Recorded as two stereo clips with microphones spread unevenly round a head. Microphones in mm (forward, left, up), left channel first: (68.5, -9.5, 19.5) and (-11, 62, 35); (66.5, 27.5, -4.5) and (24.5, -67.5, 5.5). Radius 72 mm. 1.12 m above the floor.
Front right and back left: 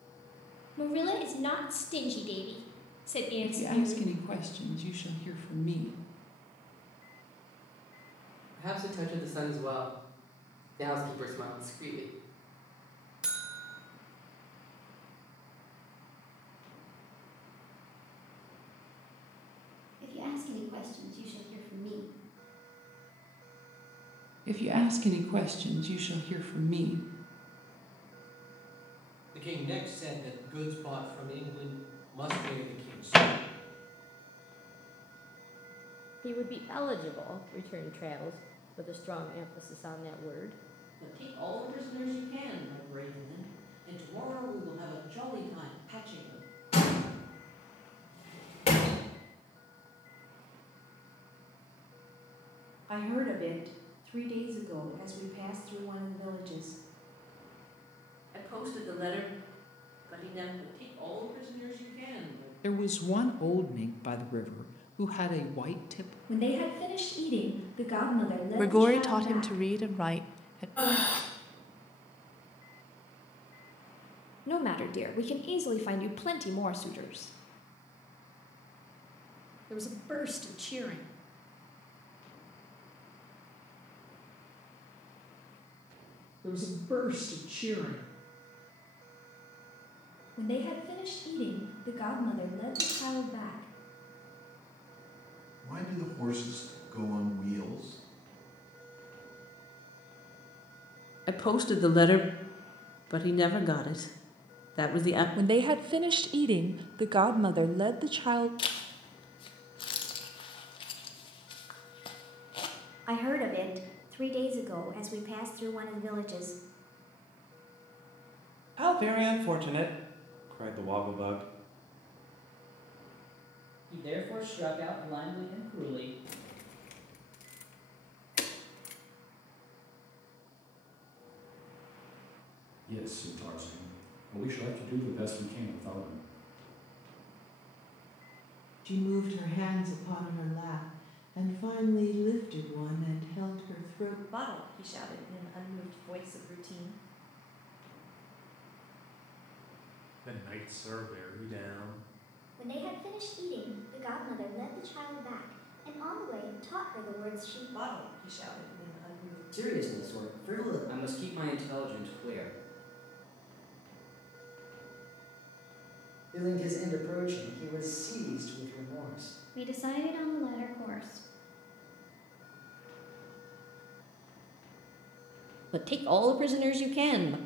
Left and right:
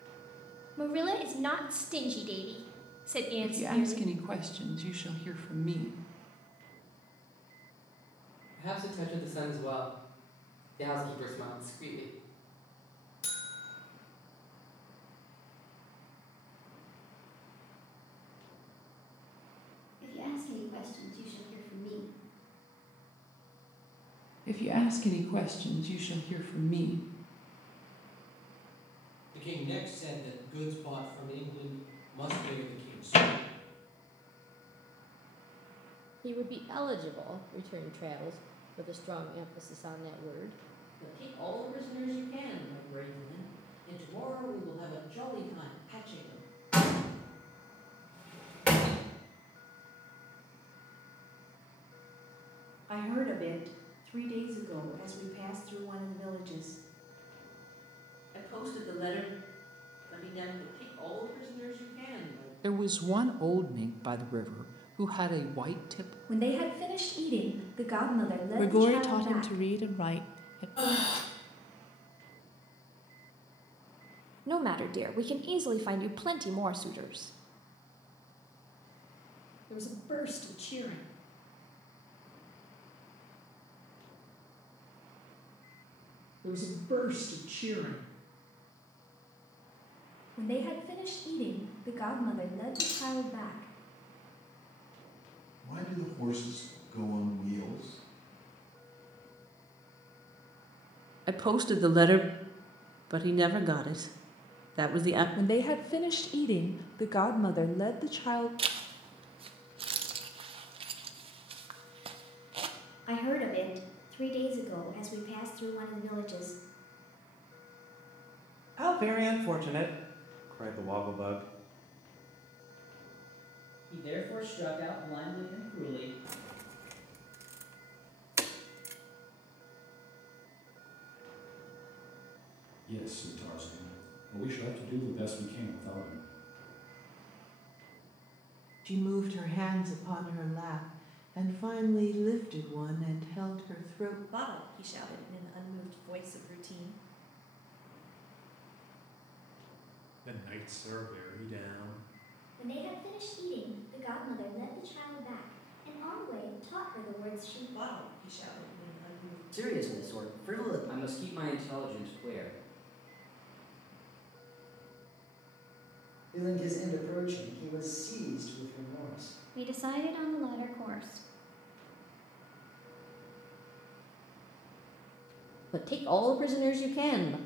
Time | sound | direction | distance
0.8 | a woman speaking | 30° right | 1.4 m
3.4 | a woman speaking | 30° right | 1.3 m
8.6 | a man speaking | 80° left | 4.5 m
13.2 | a buzzer | 60° left | 1.2 m
20.0 | a woman speaking | 105° left | 3 m
24.5 | a woman speaking | 110° left | 1.2 m
29.3 | a man speaking | 60° left | 3.5 m
32.3 | a microwave | 45° left | 0.8 m
36.2 | a woman speaking | 95° right | 0.5 m
41.0 | a woman speaking | 115° left | 3 m
46.7 | a door slam | 15° right | 3 m
52.9 | a woman speaking | 170° right | 1.8 m
58.3 | a woman speaking | 65° left | 4.5 m
60.6 | a woman speaking | 155° left | 3 m
62.6 | a woman speaking | 65° right | 0.7 m
66.3 | a woman speaking | 45° right | 1.8 m
68.6 | a woman speaking | 40° left | 0.6 m
70.8 | breathing | 35° left | 1.4 m
74.5 | a woman speaking | 65° right | 0.6 m
79.7 | a woman speaking | 50° left | 1.7 m
86.4 | a woman speaking | 140° right | 1.5 m
90.4 | a woman speaking | 5° right | 1.5 m
92.8 | a dropped coin | 115° left | 1.2 m
95.6 | a man speaking | 70° left | 5 m
101.3 | a woman speaking | 70° right | 0.8 m
105.4 | a woman speaking | 100° left | 0.5 m
108.6 | a zipper | 80° right | 0.7 m
113.1 | a woman speaking | 65° left | 1.8 m
118.8 | a man speaking | 175° left | 1.1 m
123.9 | a man speaking | 90° left | 2.5 m
126.2 | keys jangling | 55° right | 0.7 m
132.9 | a man speaking | 75° left | 4.5 m
138.8 | a woman speaking | 35° right | 1.2 m
144.3 | a woman speaking | 140° right | 1.0 m
150.2 | a man speaking | 145° right | 1.4 m
152.6 | a woman speaking | 85° left | 4 m
157.7 | a woman speaking | 70° left | 4 m
159.5 | a man speaking | 15° right | 2.5 m
160.9 | a man speaking | 160° left | 1.3 m
166.3 | a man speaking | 65° left | 4.5 m
169.6 | a woman speaking | 75° right | 1.6 m
175.7 | a woman speaking | 120° left | 0.8 m